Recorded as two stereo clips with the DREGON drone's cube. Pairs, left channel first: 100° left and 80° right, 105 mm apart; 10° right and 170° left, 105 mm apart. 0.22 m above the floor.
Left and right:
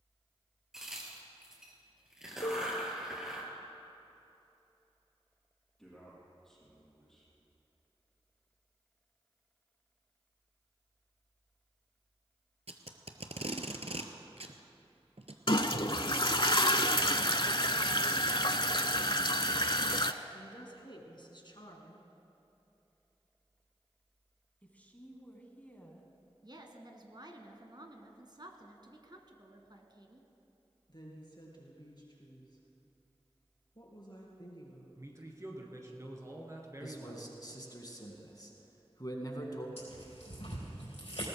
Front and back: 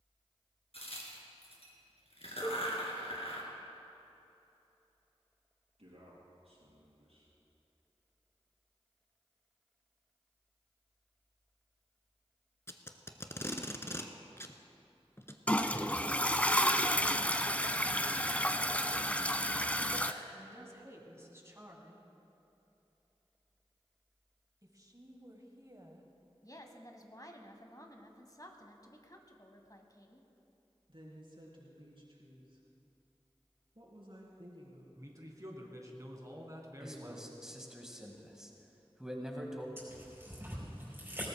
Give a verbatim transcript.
Get out some of this. Yes, and that is wide enough and long enough and soft enough to be comfortable, replied Katie. Then he said to the beech trees, what was I thinking of? Dmitri Fyodorovich knows all that very well. This was Sister Simplice, who had never told...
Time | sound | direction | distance
0.7 | a crack | 5° left | 2.5 m
2.4 | a cowbell | 105° left | 1.9 m
5.8 | a man speaking | 175° right | 5 m
12.7 | tape being pulled | 75° right | 1.0 m
15.5 | a toilet flushing | 65° left | 0.6 m
20.3 | a woman speaking | 115° left | 1.7 m
24.6 | a woman speaking | 160° left | 1.6 m
26.4 | a woman speaking | 55° right | 1.4 m
30.9 | a woman speaking | 140° left | 3.5 m
35.0 | a man speaking | 135° right | 2.5 m
36.8 | a man speaking | 90° left | 2.0 m
39.8 | tearing paper | 100° left | 4.5 m